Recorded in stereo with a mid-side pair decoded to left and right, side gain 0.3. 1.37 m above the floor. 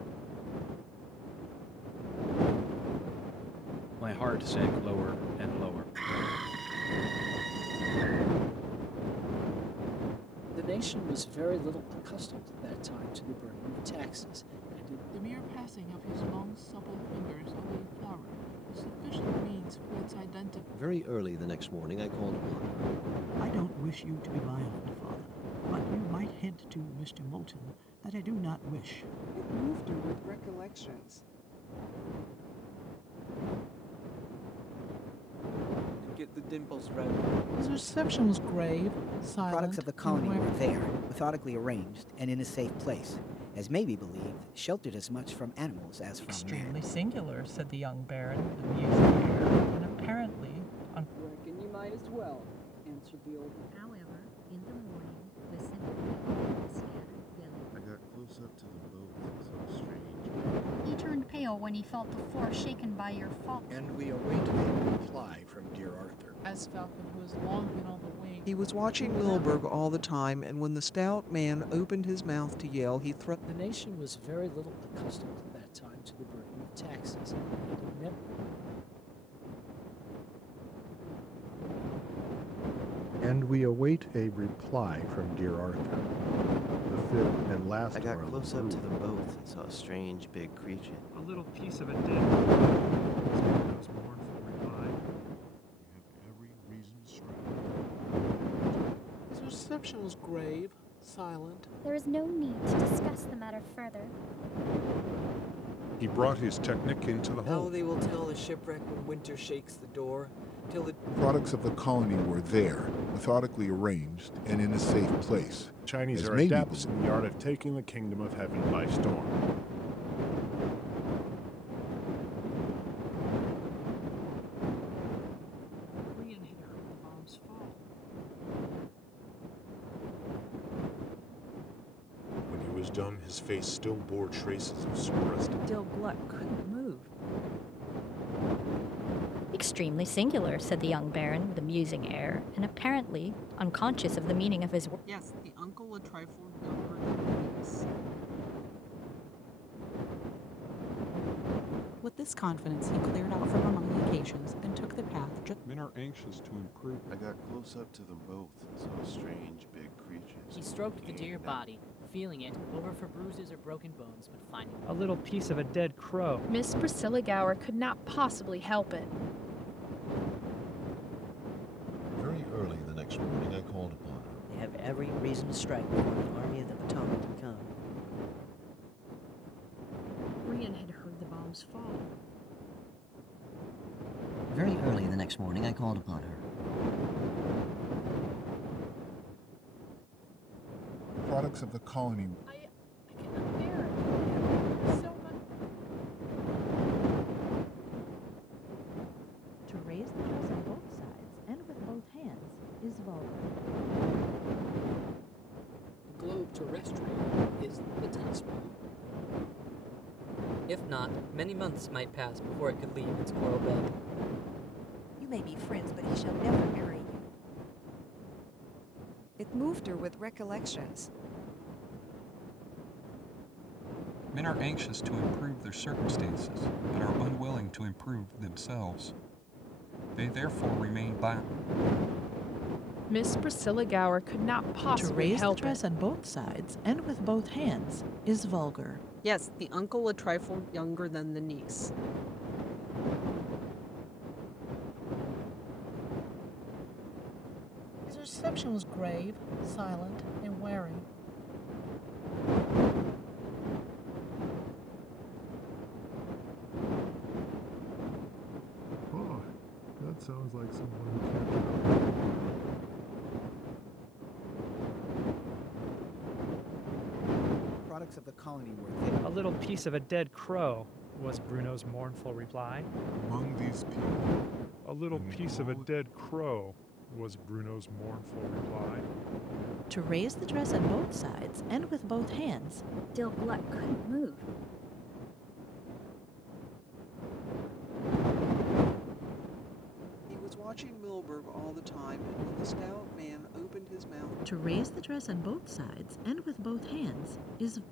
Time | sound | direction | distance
4.0 | a man speaking | 25° left | ?
6.0 | a scream | 40° right | ?
10.6 | a man speaking | 35° right | ?
15.1 | a woman speaking | 25° right | ?
20.7 | a man speaking | 15° left | ?
23.4 | a man speaking | 25° right | ?
29.4 | a woman speaking | 60° left | ?
36.0 | a man speaking | 50° right | ?
37.6 | a woman speaking | 5° right | ?
39.4 | a man speaking | 40° left | ?
46.2 | a woman speaking | 35° right | ?
51.2 | a woman speaking | 15° right | ?
53.7 | a woman speaking | 20° right | ?
57.7 | a man speaking | 20° right | ?
60.8 | a woman speaking | 25° left | ?
63.7 | a man speaking | 30° right | ?
66.4 | a woman speaking | 45° right | ?
68.5 | a woman speaking | 40° left | ?
73.5 | a man speaking | 35° left | ?
83.2 | a man speaking | 30° right | ?
87.9 | a man speaking | 35° left | ?
91.1 | a man speaking | 60° left | ?
95.8 | a man speaking | 30° right | ?
99.3 | a woman speaking | 65° left | ?
101.8 | a woman speaking | 15° right | ?
106.0 | a man speaking | 60° left | ?
107.5 | a man speaking | 45° left | ?
111.1 | a man speaking | 40° left | ?
115.9 | a man speaking | 5° right | ?
126.1 | a woman speaking | 60° left | ?
132.5 | a man speaking | 30° left | ?
135.7 | a woman speaking | 35° right | ?
139.5 | a woman speaking | 60° left | ?
145.1 | a woman speaking | 60° right | ?
152.0 | a woman speaking | 70° left | ?
155.7 | a man speaking | 40° left | ?
157.1 | a man speaking | 50° right | ?
160.6 | a man speaking | 45° left | ?
164.9 | a man speaking | 5° left | ?
166.5 | a woman speaking | 5° left | ?
172.1 | a man speaking | 40° right | ?
174.5 | a man speaking | 70° left | ?
180.5 | a woman speaking | 30° left | ?
184.5 | a man speaking | 15° left | ?
191.2 | a man speaking | 15° right | ?
192.5 | a woman speaking | 25° left | ?
199.7 | a woman speaking | 55° left | ?
206.1 | a man speaking | 25° left | ?
210.7 | a man speaking | 65° right | ?
215.2 | a woman speaking | 70° left | ?
219.4 | a woman speaking | 30° right | ?
224.3 | a man speaking | 25° right | ?
233.1 | a woman speaking | 60° left | ?
235.0 | a woman speaking | 10° right | ?
239.2 | a woman speaking | 15° left | ?
248.1 | a woman speaking | 20° right | ?
259.1 | a man speaking | 70° right | ?
267.8 | a man speaking | 40° left | ?
269.2 | a man speaking | 35° right | ?
273.2 | a man speaking | 35° right | ?
274.9 | a man speaking | 40° left | ?
279.9 | a woman speaking | 50° right | ?
283.1 | a woman speaking | 5° right | ?
290.3 | a woman speaking | 15° right | ?
294.4 | a woman speaking | 40° left | ?